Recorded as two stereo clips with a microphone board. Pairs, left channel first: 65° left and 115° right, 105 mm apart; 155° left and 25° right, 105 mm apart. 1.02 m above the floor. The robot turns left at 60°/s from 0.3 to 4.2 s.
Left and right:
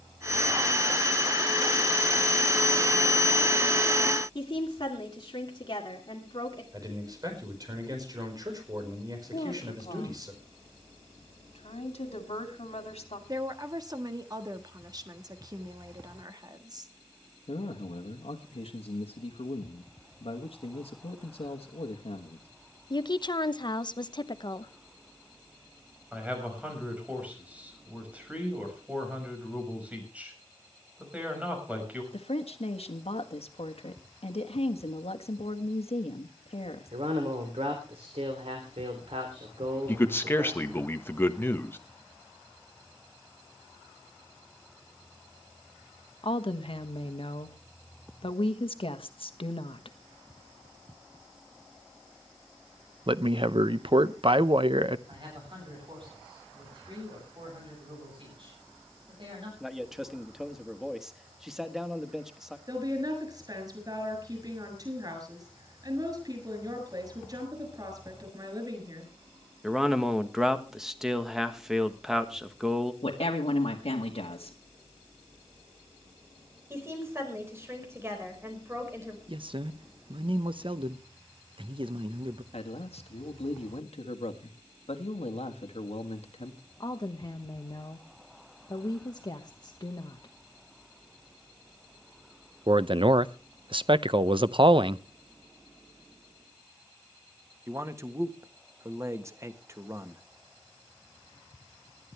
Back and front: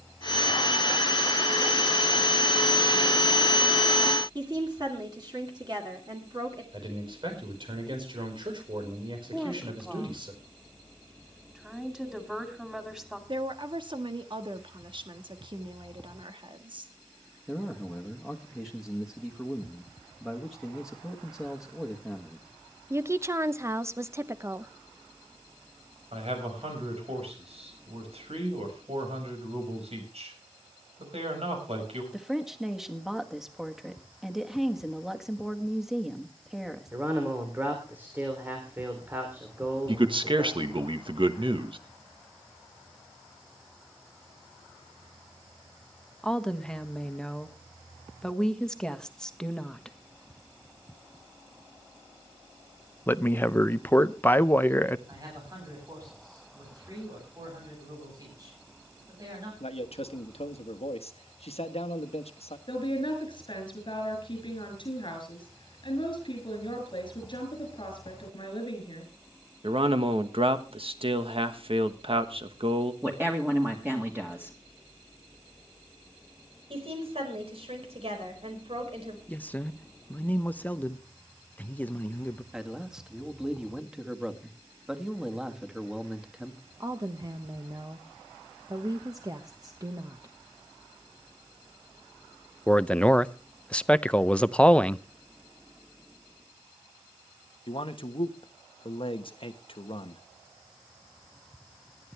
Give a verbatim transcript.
He seemed suddenly to shrink together and broke it. I didn't expect you would turn against your own churchwarden in the execution of his duties, sir. Trying to divert her mother's thoughts. There were ever so many other punishments accumulated on our heads. There are, however, occupations in the city for women, by which they may support themselves or their families. Yuki-chan's house was typical. I have a hundred horses, worth three or four hundred rubles each. But they are not like you. The French nation bought this portrait, and it hangs in the Luxembourg Museum, Paris. Geronimo dropped the still half-filled pouch of gold. He could scarcely believe the good news. Aldenham may know, but we his guests do not. Let me have a report by wire at... I have a hundred horses, with three or four hundred rubles each. But they are not... Not yet trusting the tones of her voice, she sat down on the bench beside... There'll be enough expense without our keeping on two houses, and most people in your place would jump at the prospect of my living here. Geronimo dropped the still half-filled pouch of gold. What everyone in my family does. He seemed suddenly to shrink together and broke into... Yes, sir. My name was Selden, and he is my younger brother. At last, the old lady went to her brother, but he only laughed at her well-meant attempt. Aldenham may know, but we his guests do not. Toward the north, the spectacle was appalling. He wanted to whoop. Her legs ached to run.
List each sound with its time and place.
4.3 s a woman speaking: 25° left, 2.5 m
6.7 s a man speaking: 60° right, 5 m
9.3 s a woman speaking: 60° left, 2.5 m
13.3 s a woman speaking: 60° right, 1.6 m
17.5 s a man speaking: 65° left, 1.5 m
22.9 s a woman speaking: 35° left, 0.9 m
26.1 s a man speaking: 35° right, 5.5 m
32.1 s a woman speaking: 65° left, 1.6 m
36.9 s a man speaking: 90° right, 3 m
39.9 s a man speaking: straight ahead, 1.3 m
46.2 s a woman speaking: 75° left, 1.3 m
53.1 s a man speaking: 135° right, 0.5 m
55.1 s a man speaking: 75° right, 8.5 m
59.6 s a man speaking: 160° left, 1.4 m
62.7 s a woman speaking: 160° right, 7 m
69.6 s a man speaking: 25° right, 1.4 m
73.0 s a woman speaking: 50° left, 1.8 m
76.7 s a woman speaking: 45° right, 5 m
79.3 s a man speaking: 130° right, 0.9 m
82.5 s a man speaking: 60° left, 1.6 m
86.8 s a woman speaking: 25° left, 1.1 m
92.7 s a man speaking: 125° right, 0.5 m
97.7 s a man speaking: 175° right, 1.3 m